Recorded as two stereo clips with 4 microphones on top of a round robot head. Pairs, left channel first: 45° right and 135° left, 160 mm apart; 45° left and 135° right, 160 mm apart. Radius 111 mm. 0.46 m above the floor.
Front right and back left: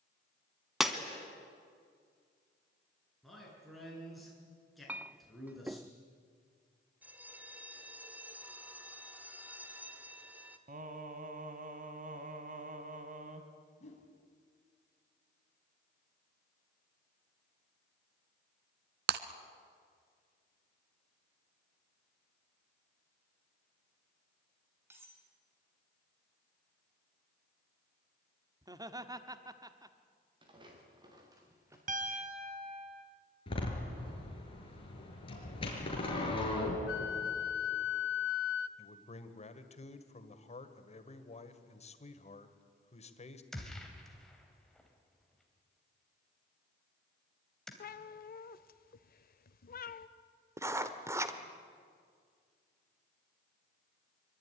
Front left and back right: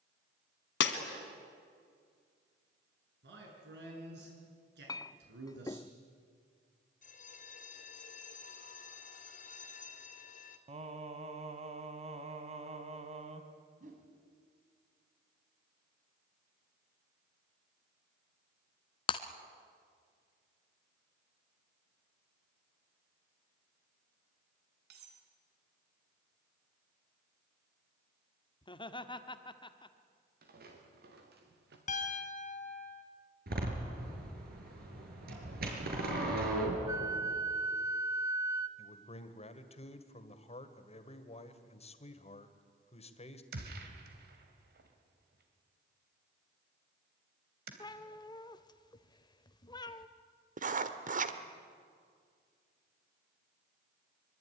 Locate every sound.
0.8 s breaking glass: 45° left, 2 m
3.2 s a man speaking: 135° right, 8.5 m
4.9 s a clink: 65° left, 0.5 m
7.0 s a bell: 55° left, 1.9 m
10.7 s singing: 175° left, 2 m
13.8 s a whoosh: 95° right, 4 m
19.1 s breaking glass: 110° left, 0.8 m
24.9 s cutlery clinking: 150° right, 3.5 m
28.6 s laughter: 80° left, 1.5 m
30.4 s footsteps: 165° right, 6 m; by 31.8 s 150° right, 4.5 m
31.9 s a piano: 90° left, 2 m
33.5 s a door slam: 105° right, 6 m
36.9 s a flute: 60° right, 0.6 m
38.8 s a man speaking: straight ahead, 2 m
43.5 s a gunshot: 135° right, 3.5 m
47.8 s a cat meowing: 20° right, 0.9 m
50.6 s writing: 155° right, 1.5 m